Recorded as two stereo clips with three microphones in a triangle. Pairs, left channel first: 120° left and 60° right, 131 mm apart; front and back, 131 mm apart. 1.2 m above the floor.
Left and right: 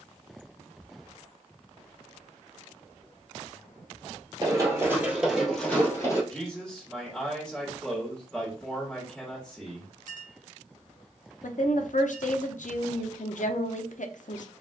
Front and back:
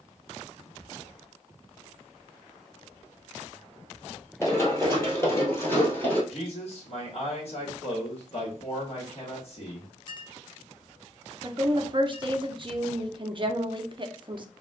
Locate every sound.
4.4 s running footsteps: 45° right, 1.3 m; by 6.2 s 70° left, 1.5 m
6.3 s a man speaking: 35° left, 1.4 m
10.1 s a clink: 55° right, 0.8 m
11.4 s a woman speaking: 130° left, 0.5 m